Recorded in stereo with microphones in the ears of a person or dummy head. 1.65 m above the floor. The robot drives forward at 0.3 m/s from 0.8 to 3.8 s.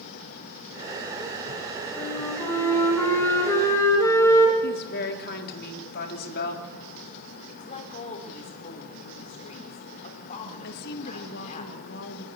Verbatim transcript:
He's very kind to me, thought Isabel. It's like all these old mysteries. I seem to be walking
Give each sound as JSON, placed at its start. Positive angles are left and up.
{"t": 1.9, "sound": "a flute", "side_deg": 15, "distance_m": 5.5}
{"t": 4.6, "sound": "a woman speaking", "side_deg": 60, "distance_m": 3.5}
{"t": 7.5, "sound": "a woman speaking", "side_deg": 40, "distance_m": 4.0}
{"t": 10.6, "sound": "a woman speaking", "side_deg": 60, "distance_m": 2.5}